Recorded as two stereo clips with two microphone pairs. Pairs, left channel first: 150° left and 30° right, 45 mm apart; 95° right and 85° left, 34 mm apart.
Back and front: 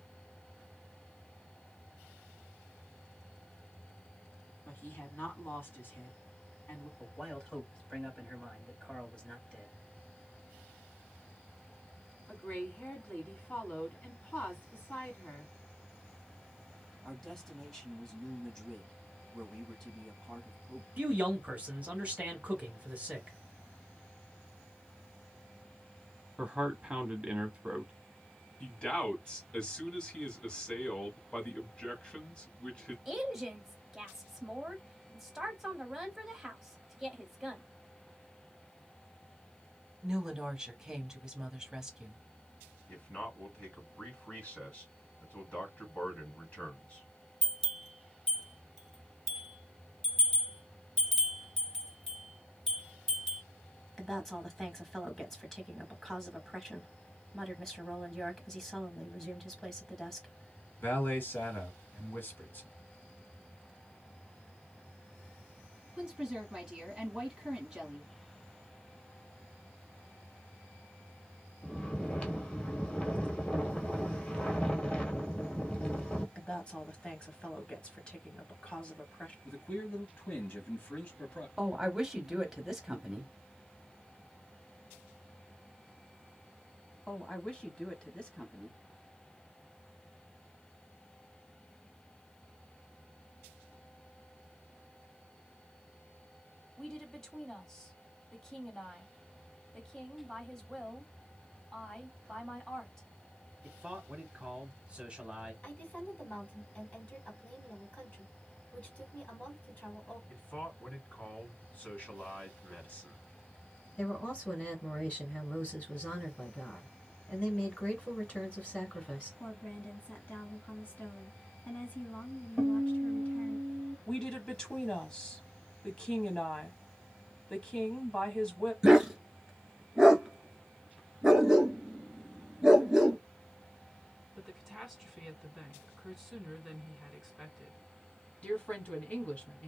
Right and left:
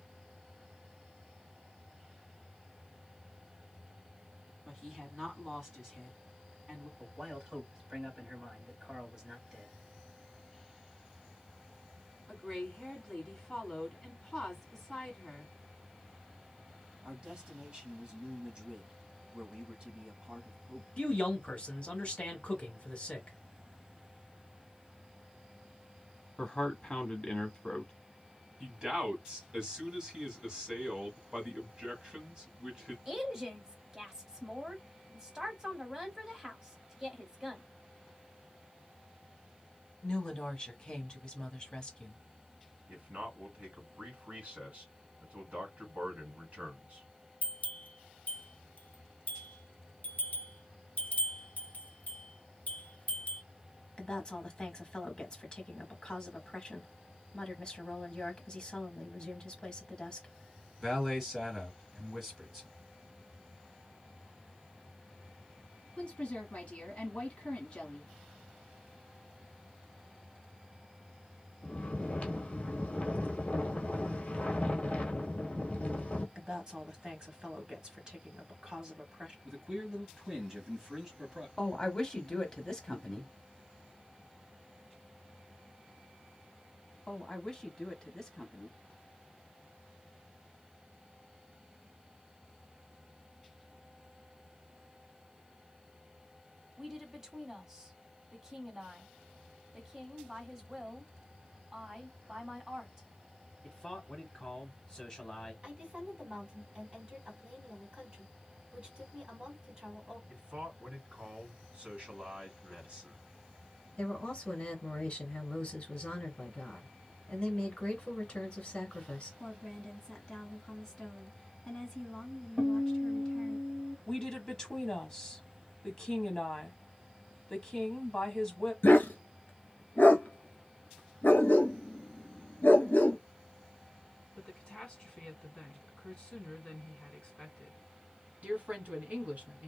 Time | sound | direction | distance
4.7 | a woman speaking | 160° left | 1.6 m
7.0 | a man speaking | 125° left | 1.6 m
12.3 | a woman speaking | 175° right | 2 m
17.0 | a man speaking | 100° left | 1.5 m
21.0 | a man speaking | 80° right | 1.1 m
26.4 | a man speaking | 75° right | 1.2 m
28.6 | a man speaking | 115° left | 1.3 m
33.0 | a woman speaking | 50° left | 1.1 m
40.0 | a woman speaking | 90° right | 1.0 m
42.9 | a man speaking | 110° left | 1.8 m
47.4 | a bell | 125° right | 1.1 m
54.0 | a woman speaking | 130° right | 1.1 m
60.8 | a man speaking | 170° left | 2 m
66.0 | a woman speaking | 100° right | 1.5 m
71.6 | snoring | 140° right | 1.3 m
76.3 | a woman speaking | 130° left | 1.2 m
79.5 | a man speaking | 160° left | 1.4 m
81.6 | a man speaking | 95° right | 1.0 m
87.1 | a man speaking | 155° right | 1.1 m
96.8 | a woman speaking | 115° left | 1.0 m
103.6 | a man speaking | 60° right | 1.4 m
105.6 | a woman speaking | 125° left | 1.8 m
110.3 | a man speaking | 110° left | 1.9 m
114.0 | a woman speaking | 150° right | 1.6 m
119.4 | a woman speaking | 160° right | 1.7 m
122.6 | a guitar | 115° left | 1.8 m
124.1 | a woman speaking | 150° right | 1.1 m
128.8 | a dog barking | 105° right | 0.9 m
134.3 | a woman speaking | 115° right | 1.9 m
138.4 | a woman speaking | 110° left | 1.5 m